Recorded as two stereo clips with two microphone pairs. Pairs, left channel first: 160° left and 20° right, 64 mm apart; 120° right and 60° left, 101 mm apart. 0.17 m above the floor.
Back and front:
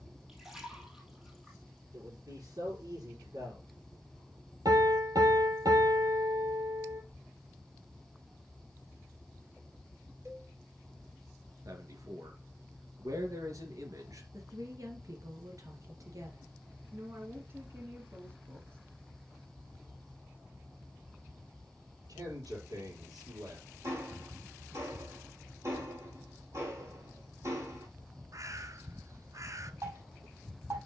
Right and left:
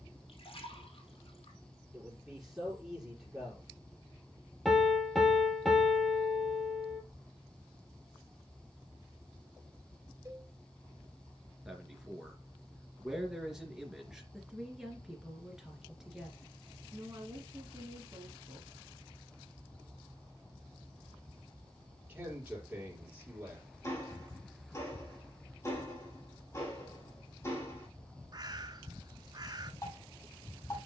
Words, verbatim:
It would be so easy to go. seventy-four. Where there is an image. The three young people were talking together. No, I won't think you need those books. Tens of things left.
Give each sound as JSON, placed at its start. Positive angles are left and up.
{"t": 0.3, "sound": "a splash", "azimuth_deg": -100, "distance_m": 2.5}
{"t": 1.9, "sound": "a man speaking", "azimuth_deg": -25, "distance_m": 4.5}
{"t": 4.7, "sound": "a piano", "azimuth_deg": -30, "distance_m": 1.6}
{"t": 10.2, "sound": "a cowbell", "azimuth_deg": 10, "distance_m": 1.6}
{"t": 11.7, "sound": "a man speaking", "azimuth_deg": -25, "distance_m": 3.0}
{"t": 14.3, "sound": "a woman speaking", "azimuth_deg": -25, "distance_m": 2.5}
{"t": 16.9, "sound": "a woman speaking", "azimuth_deg": 10, "distance_m": 2.0}
{"t": 22.1, "sound": "a man speaking", "azimuth_deg": -15, "distance_m": 5.0}
{"t": 23.8, "sound": "ticking", "azimuth_deg": -60, "distance_m": 4.0}
{"t": 28.3, "sound": "a bird", "azimuth_deg": 10, "distance_m": 0.6}
{"t": 29.8, "sound": "dripping", "azimuth_deg": -65, "distance_m": 5.0}